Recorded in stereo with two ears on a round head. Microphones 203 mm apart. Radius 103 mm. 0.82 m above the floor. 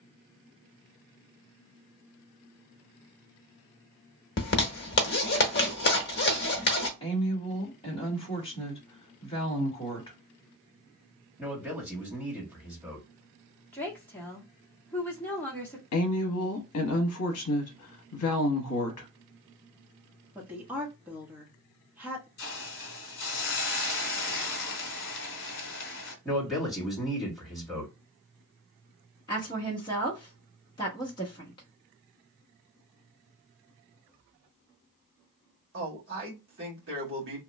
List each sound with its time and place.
4.4 s a zipper: 45° left (ahead or behind), 0.9 m
7.0 s a woman speaking: 20° left (ahead or behind), 1.5 m
11.4 s a man speaking: 5° right (ahead or behind), 1.9 m
13.7 s a woman speaking: 10° left (ahead or behind), 1.3 m
15.9 s a woman speaking: 65° left (ahead or behind), 0.8 m
20.4 s a woman speaking: 10° right (ahead or behind), 1.2 m
22.4 s a hiss: 55° left (ahead or behind), 1.4 m
26.2 s a man speaking: centre (ahead or behind), 1.8 m
29.3 s a woman speaking: 20° left (ahead or behind), 0.8 m
35.7 s a man speaking: 50° right (ahead or behind), 1.6 m